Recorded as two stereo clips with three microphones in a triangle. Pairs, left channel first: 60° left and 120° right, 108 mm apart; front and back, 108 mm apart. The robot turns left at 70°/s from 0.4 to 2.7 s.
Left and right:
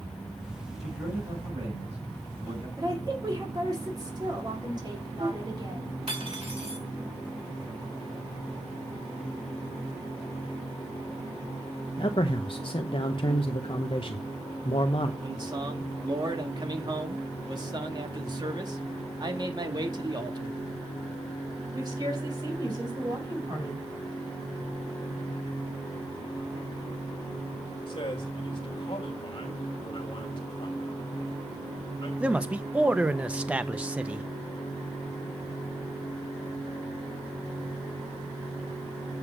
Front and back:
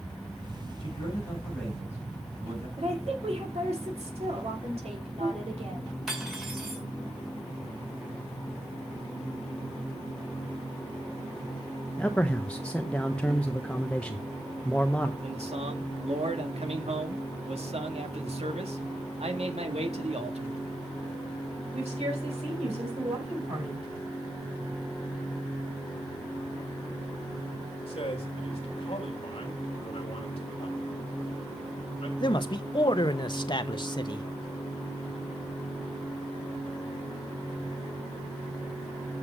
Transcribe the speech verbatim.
You've heard it up already. But I think we had better sit still while the tape nodded again. Upper House sent down terms of accommodation, more moderate. When the song, Lord, I'm Coming Home, was sung after the service, I made my way to the altar. We've scarcely seen you since the walking party. Says he used to call me one when I wanted to come. There must be order in an established city.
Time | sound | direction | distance
0.8 | a man speaking | 25° right | 6.5 m
2.8 | a woman speaking | 170° right | 2.5 m
4.3 | a woman speaking | 165° right | 3 m
6.1 | cutlery clinking | 95° right | 2.5 m
12.0 | a man speaking | 75° left | 0.7 m
15.2 | a man speaking | 165° right | 1.6 m
21.7 | a woman speaking | 170° right | 5.5 m
27.9 | a man speaking | 25° left | 2 m
32.2 | a man speaking | 40° right | 0.7 m